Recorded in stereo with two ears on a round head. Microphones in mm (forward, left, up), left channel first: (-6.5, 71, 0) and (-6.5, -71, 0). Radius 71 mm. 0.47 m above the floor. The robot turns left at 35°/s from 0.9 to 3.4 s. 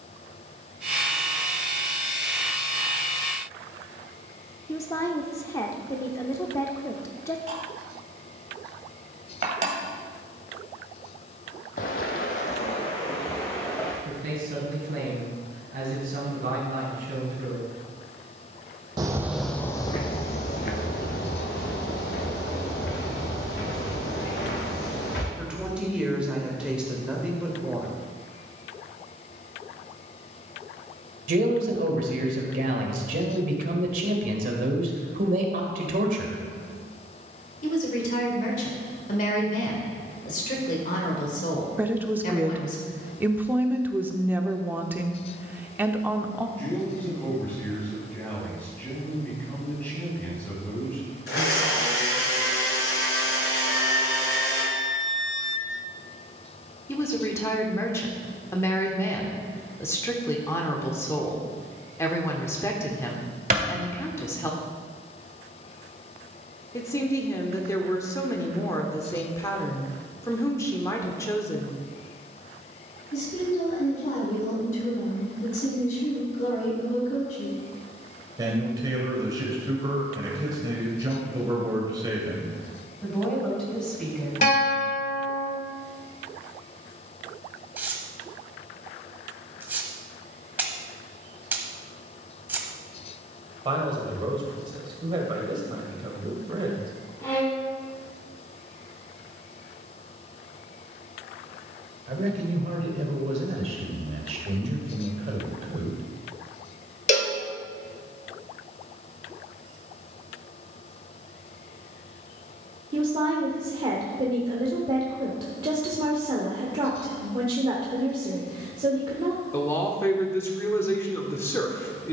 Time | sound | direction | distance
4.7 | a woman speaking | 20° left (ahead or behind) | 0.7 m
7.5 | cutlery clinking | 50° right (ahead or behind) | 1.6 m
11.8 | footsteps | 60° left (ahead or behind) | 1.1 m
14.1 | a man speaking | 60° right (ahead or behind) | 3.5 m
19.0 | footsteps | 25° right (ahead or behind) | 1.0 m
25.4 | a woman speaking | 5° right (ahead or behind) | 2 m
31.3 | a man speaking | 60° right (ahead or behind) | 1.8 m
37.6 | a woman speaking | 55° left (ahead or behind) | 1.8 m
41.8 | a woman speaking | 15° right (ahead or behind) | 0.7 m
46.6 | a man speaking | 10° left (ahead or behind) | 3.5 m
51.3 | a blender | 85° left | 4 m
53.6 | a flute | 50° left (ahead or behind) | 0.6 m
56.9 | a woman speaking | 15° left (ahead or behind) | 1.2 m
63.5 | a clap | 55° right (ahead or behind) | 1.4 m
66.7 | a woman speaking | 20° left (ahead or behind) | 1.1 m
73.1 | a woman speaking | 50° left (ahead or behind) | 4 m
78.4 | a man speaking | 25° right (ahead or behind) | 2.5 m
83.0 | a woman speaking | 5° left (ahead or behind) | 2.5 m
84.4 | a guitar | 55° left (ahead or behind) | 3 m
87.8 | tearing paper | 15° right (ahead or behind) | 1.2 m
93.7 | a man speaking | 35° right (ahead or behind) | 2 m
97.2 | a violin | 15° left (ahead or behind) | 3 m
102.1 | a man speaking | 45° right (ahead or behind) | 1.9 m
107.1 | a cowbell | 50° left (ahead or behind) | 1.0 m
112.9 | a woman speaking | 35° right (ahead or behind) | 1.1 m
119.5 | a man speaking | 15° left (ahead or behind) | 1.1 m